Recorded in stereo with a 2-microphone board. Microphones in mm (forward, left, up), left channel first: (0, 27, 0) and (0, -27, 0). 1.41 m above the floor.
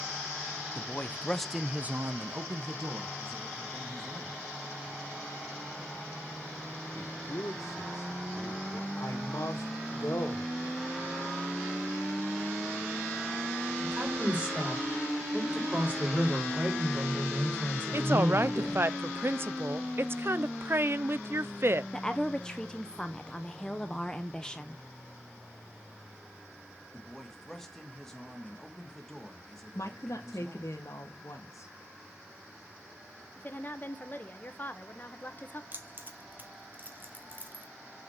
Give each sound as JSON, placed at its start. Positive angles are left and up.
{"t": 0.8, "sound": "a man speaking", "side_deg": 40, "distance_m": 1.1}
{"t": 7.0, "sound": "a man speaking", "side_deg": 60, "distance_m": 1.8}
{"t": 9.0, "sound": "a man speaking", "side_deg": 75, "distance_m": 2.0}
{"t": 13.8, "sound": "a woman speaking", "side_deg": -35, "distance_m": 4.5}
{"t": 17.9, "sound": "a woman speaking", "side_deg": -50, "distance_m": 0.5}
{"t": 21.9, "sound": "a woman speaking", "side_deg": 10, "distance_m": 0.9}
{"t": 26.9, "sound": "a man speaking", "side_deg": 10, "distance_m": 2.5}
{"t": 29.8, "sound": "a woman speaking", "side_deg": 80, "distance_m": 1.5}
{"t": 33.4, "sound": "a woman speaking", "side_deg": 40, "distance_m": 1.3}
{"t": 35.7, "sound": "keys jangling", "side_deg": -40, "distance_m": 2.0}